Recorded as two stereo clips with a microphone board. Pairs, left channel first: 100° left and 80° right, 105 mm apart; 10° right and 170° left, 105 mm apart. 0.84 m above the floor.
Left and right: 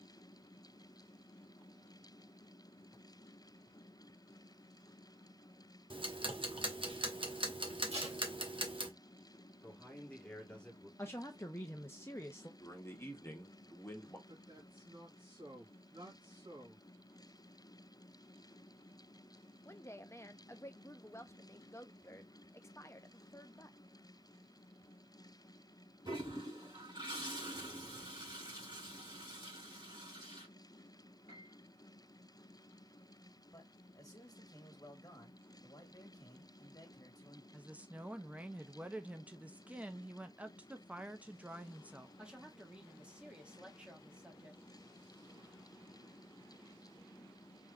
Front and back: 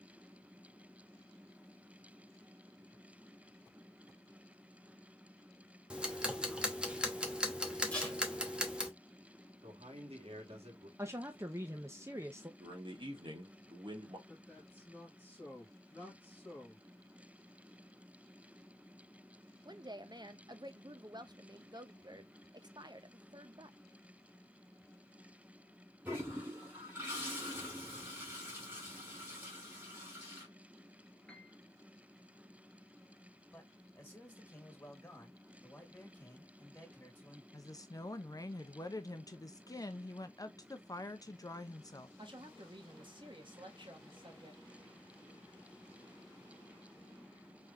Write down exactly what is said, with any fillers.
So high in the air does it... I shall have to read him mysteriously. During the evening, the wind... But that's not so. Not so. One day a man, a great brute of a Welshman named Gogengerd, expired at the third butt. But as soon as the king was well gone, the white bear came and begged her to... Un- as the snow and rain had wetted him to the skin, he went up to the fire to dry himself. I shall have to read him a serious lecture on the subject.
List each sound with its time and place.
5.9 s ticking: 110° right, 0.9 m
7.9 s tape being pulled: 90° right, 2 m
9.6 s a man speaking: straight behind, 1.7 m
11.0 s a woman speaking: 135° left, 0.6 m
12.6 s a man speaking: 155° left, 1.4 m
14.3 s a man speaking: 85° right, 1.7 m
19.6 s a woman speaking: 150° left, 0.5 m
26.1 s a toilet flushing: 120° right, 2.5 m
31.3 s a piano: 90° right, 2 m
33.5 s a man speaking: 55° left, 1.6 m
37.5 s a woman speaking: 15° right, 0.6 m
42.2 s a woman speaking: 155° right, 1.4 m